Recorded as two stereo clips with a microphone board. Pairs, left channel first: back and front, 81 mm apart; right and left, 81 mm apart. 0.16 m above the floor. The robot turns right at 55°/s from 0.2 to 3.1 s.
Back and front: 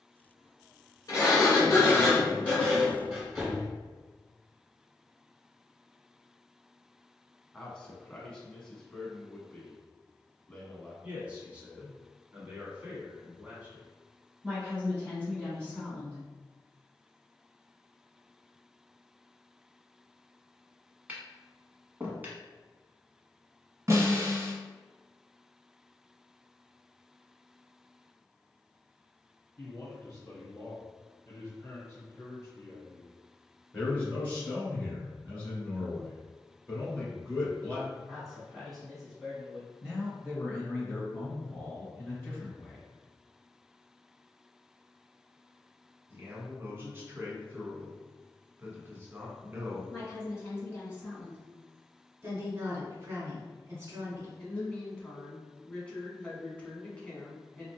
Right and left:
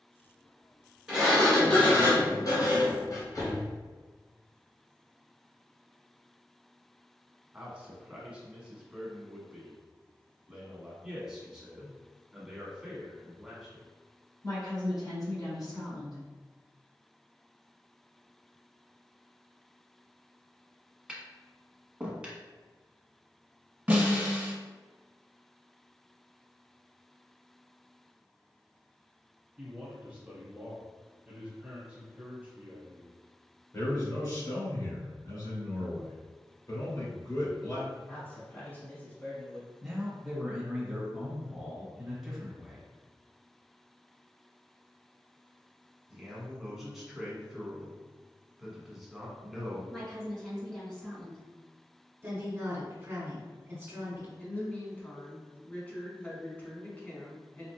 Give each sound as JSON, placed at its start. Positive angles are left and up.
{"t": 1.1, "sound": "a sliding door", "azimuth_deg": 170, "distance_m": 1.5}
{"t": 7.5, "sound": "a man speaking", "azimuth_deg": 125, "distance_m": 1.0}
{"t": 11.0, "sound": "a man speaking", "azimuth_deg": 25, "distance_m": 1.2}
{"t": 14.4, "sound": "a woman speaking", "azimuth_deg": -115, "distance_m": 1.9}
{"t": 21.1, "sound": "tapping", "azimuth_deg": 35, "distance_m": 0.8}
{"t": 23.9, "sound": "a snare drum", "azimuth_deg": 25, "distance_m": 1.7}
{"t": 29.6, "sound": "a man speaking", "azimuth_deg": 145, "distance_m": 1.4}
{"t": 33.7, "sound": "a man speaking", "azimuth_deg": -115, "distance_m": 2.0}
{"t": 38.1, "sound": "a man speaking", "azimuth_deg": -85, "distance_m": 1.0}
{"t": 39.8, "sound": "a man speaking", "azimuth_deg": 180, "distance_m": 1.6}
{"t": 46.1, "sound": "a man speaking", "azimuth_deg": 5, "distance_m": 1.2}
{"t": 49.9, "sound": "a woman speaking", "azimuth_deg": -155, "distance_m": 1.8}
{"t": 52.2, "sound": "a woman speaking", "azimuth_deg": 40, "distance_m": 1.5}
{"t": 54.4, "sound": "a woman speaking", "azimuth_deg": -125, "distance_m": 1.0}